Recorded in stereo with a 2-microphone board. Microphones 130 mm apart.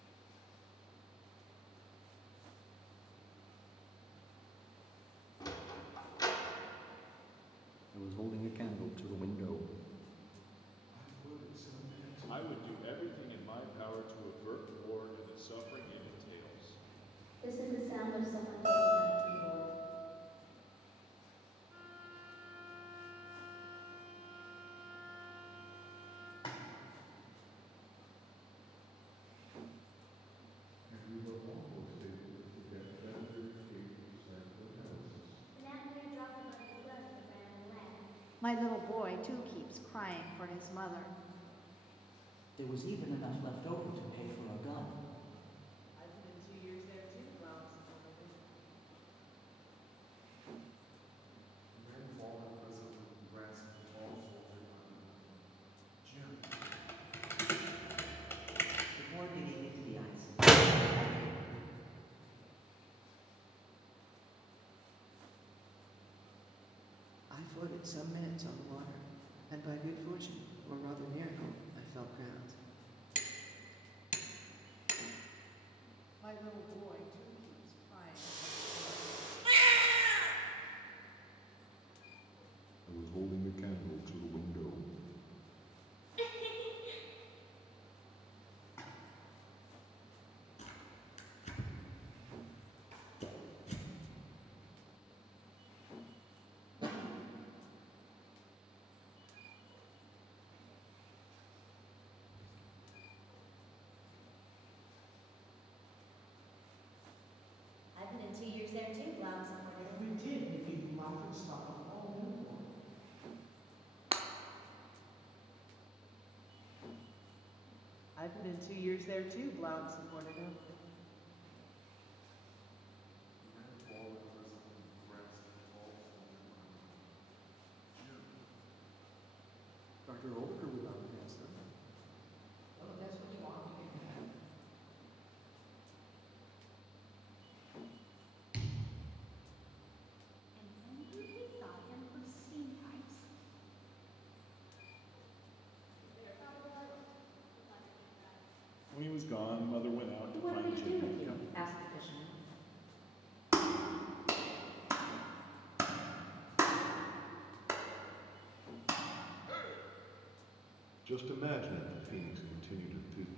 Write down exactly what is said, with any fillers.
I was holding a candle to the window. I would do everything in my power to avert war and the suffering it entails. This is the sound of someone taking on a keyboard. My little boy, too, keeps crying for his mother. There was even enough left over to pay for a gun. I put in two years there, too, for officer probation. A man fall in prison and ransom for all soldier Jim. Before digging into the ice, I floated some minutes on the water, and by good fortune, or rather miracle, I felt ground. My little boy, too, keeps crying. I was holding a candle to the window. I put in two years there too, for officer probation. We did if you knew Alfred stopped up all Newport. I put in two years there too, Blount supported him. Doctor Older would not have asked them. Well, if that's what you want, you can have it. And when did we thought him for steam pipes? There, Papa Garland. When he was gone, Mother went out to what find Jimmy. What do we do with you? Asked the fisherman. Just imagine if the Phoenix continued to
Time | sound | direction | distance
5.4 | a sliding door | 30° left (ahead or behind) | 0.8 m
7.9 | a man speaking | 10° left (ahead or behind) | 0.6 m
10.9 | a man speaking | 60° right (ahead or behind) | 4 m
12.3 | a man speaking | 40° left (ahead or behind) | 0.8 m
15.8 | typing on a keyboard | 35° right (ahead or behind) | 3.5 m
18.6 | a guitar | 70° right (ahead or behind) | 2.5 m
21.7 | a violin | 15° right (ahead or behind) | 1.4 m
26.4 | a splash | 45° left (ahead or behind) | 2.5 m
30.9 | a man speaking | 60° right (ahead or behind) | 1.8 m
35.5 | a woman speaking | 25° left (ahead or behind) | 3.5 m
38.4 | a woman speaking | 10° left (ahead or behind) | 0.6 m
42.6 | a man speaking | 40° left (ahead or behind) | 1.4 m
46.0 | a woman speaking | 20° left (ahead or behind) | 1.8 m
51.7 | a man speaking | 60° right (ahead or behind) | 3 m
56.4 | typing on a keyboard | 20° left (ahead or behind) | 0.8 m
59.0 | a man speaking | 15° right (ahead or behind) | 3 m
60.4 | a door slam | 5° right (ahead or behind) | 0.8 m
67.3 | a man speaking | 30° right (ahead or behind) | 0.9 m
73.2 | hammering | 70° left (ahead or behind) | 0.9 m
76.2 | a woman speaking | 5° left (ahead or behind) | 2 m
78.1 | a hiss | 85° right | 3.5 m
79.5 | a baby crying | 40° right (ahead or behind) | 1.0 m
82.9 | a man speaking | 30° left (ahead or behind) | 0.9 m
86.2 | a giggle | 70° left (ahead or behind) | 2 m
88.8 | a splash | 20° left (ahead or behind) | 2.5 m
90.6 | tearing paper | 65° left (ahead or behind) | 1.5 m
92.9 | a drawer | 60° right (ahead or behind) | 2.5 m
96.8 | a thud | 35° right (ahead or behind) | 2.5 m
102.3 | whispering | 20° right (ahead or behind) | 0.9 m
108.0 | a woman speaking | 50° right (ahead or behind) | 2 m
109.8 | a woman speaking | 65° right (ahead or behind) | 3.5 m
114.1 | breaking glass | 50° right (ahead or behind) | 0.6 m
118.2 | a woman speaking | 20° left (ahead or behind) | 0.7 m
123.4 | a man speaking | 15° left (ahead or behind) | 3 m
130.1 | a man speaking | 25° right (ahead or behind) | 1.0 m
132.8 | a woman speaking | 45° right (ahead or behind) | 4 m
138.5 | a thud | 10° right (ahead or behind) | 1.2 m
140.6 | a woman speaking | 5° left (ahead or behind) | 1.4 m
146.0 | a woman speaking | 35° left (ahead or behind) | 2 m
148.9 | a man speaking | 20° left (ahead or behind) | 0.7 m
150.3 | a woman speaking | 20° left (ahead or behind) | 1.1 m
153.5 | a clap | 20° right (ahead or behind) | 1.1 m
159.5 | a man speaking | 30° left (ahead or behind) | 0.9 m
161.1 | a man speaking | 50° right (ahead or behind) | 1.0 m